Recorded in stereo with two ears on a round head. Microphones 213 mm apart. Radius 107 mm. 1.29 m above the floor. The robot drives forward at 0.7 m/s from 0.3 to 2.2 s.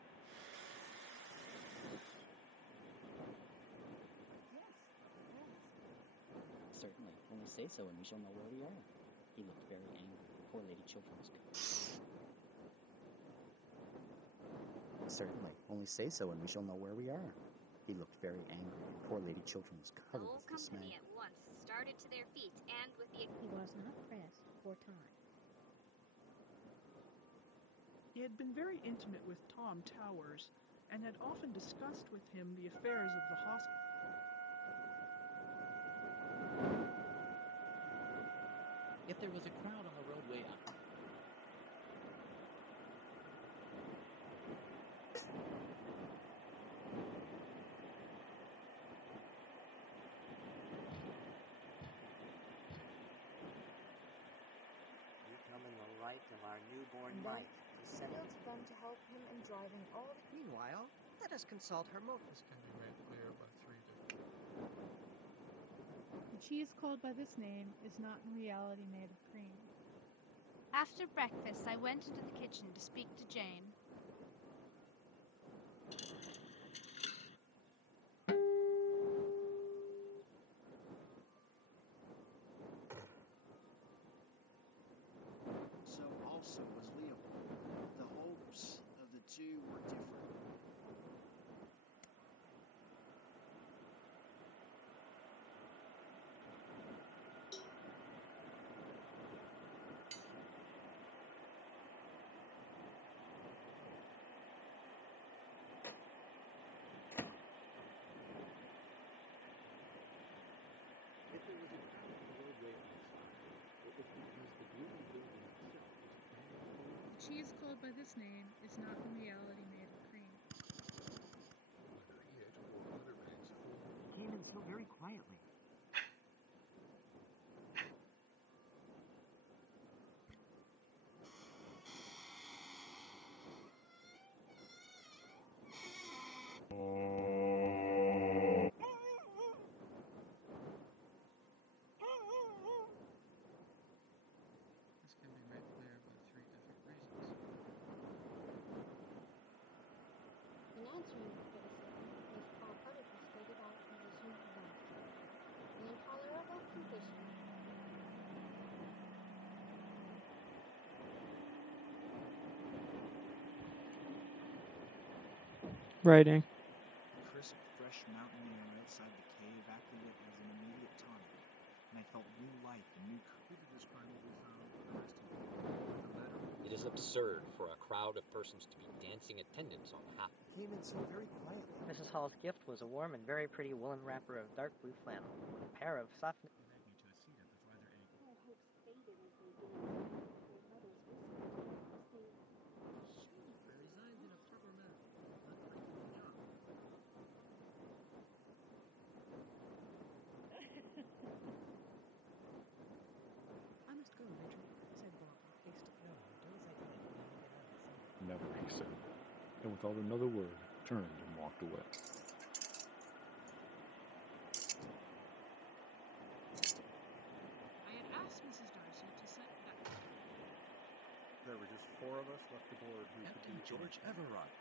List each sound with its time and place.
4.3 s a woman speaking: 80° right
6.7 s a man speaking: 25° left (ahead or behind)
11.5 s breathing: 60° right (ahead or behind)
15.1 s a man speaking: 15° right (ahead or behind)
20.1 s a woman speaking: 65° right (ahead or behind)
23.4 s a woman speaking: 30° right (ahead or behind)
28.1 s a woman speaking: 50° left (ahead or behind)
32.7 s a trumpet: 75° right (ahead or behind)
39.1 s a man speaking: 25° right (ahead or behind)
40.7 s a microwave: 15° left (ahead or behind)
45.1 s a snare drum: 15° left (ahead or behind)
50.9 s a thud: 20° left (ahead or behind)
55.2 s a man speaking: 15° right (ahead or behind)
57.1 s a woman speaking: 15° left (ahead or behind)
60.3 s a man speaking: 40° right (ahead or behind)
62.3 s a man speaking: 75° right (ahead or behind)
64.1 s a finger snap: 70° right (ahead or behind)
66.3 s a woman speaking: 30° right (ahead or behind)
70.7 s a woman speaking: 85° left
75.9 s a dropped coin: 30° left (ahead or behind)
78.3 s a guitar: 45° left (ahead or behind)
82.9 s a gunshot: 10° right (ahead or behind)
85.9 s a man speaking: 70° left (ahead or behind)
92.0 s tapping: 35° left (ahead or behind)
97.5 s a cowbell: 20° left (ahead or behind)
100.1 s cutlery clinking: 25° right (ahead or behind)
105.8 s a microwave: 10° left (ahead or behind)
111.3 s a man speaking: 40° right (ahead or behind)
117.1 s a woman speaking: 40° left (ahead or behind)
120.5 s a drill: 75° right (ahead or behind)
121.9 s a man speaking: 60° left (ahead or behind)
124.0 s a man speaking: 10° left (ahead or behind)
125.9 s a whoosh: 45° right (ahead or behind)
130.3 s a squeak: 5° left (ahead or behind)
136.7 s singing: 30° left (ahead or behind)
138.8 s a dog barking: 85° right
145.0 s a man speaking: 45° right (ahead or behind)
150.8 s a woman speaking: 20° left (ahead or behind)
156.7 s typing on a keyboard: 85° right
163.6 s writing: 5° right (ahead or behind)
167.1 s a man speaking: 75° left (ahead or behind)
173.5 s a man speaking: 70° right (ahead or behind)
176.6 s a man speaking: 25° right (ahead or behind)
180.4 s a man speaking: 15° left (ahead or behind)
181.9 s a man speaking: 5° left (ahead or behind)
186.6 s a man speaking: 55° right (ahead or behind)
188.2 s a woman speaking: 20° right (ahead or behind)
193.7 s a man speaking: 40° right (ahead or behind)
200.5 s a giggle: 10° right (ahead or behind)
203.9 s a woman speaking: 50° right (ahead or behind)
206.0 s a man speaking: 30° right (ahead or behind)
208.2 s a man speaking: 5° left (ahead or behind)
211.9 s keys jangling: 45° right (ahead or behind)
217.8 s a woman speaking: 45° right (ahead or behind)
219.8 s a gunshot: 75° right (ahead or behind)
221.4 s a man speaking: 15° right (ahead or behind)
223.2 s a man speaking: 75° right (ahead or behind)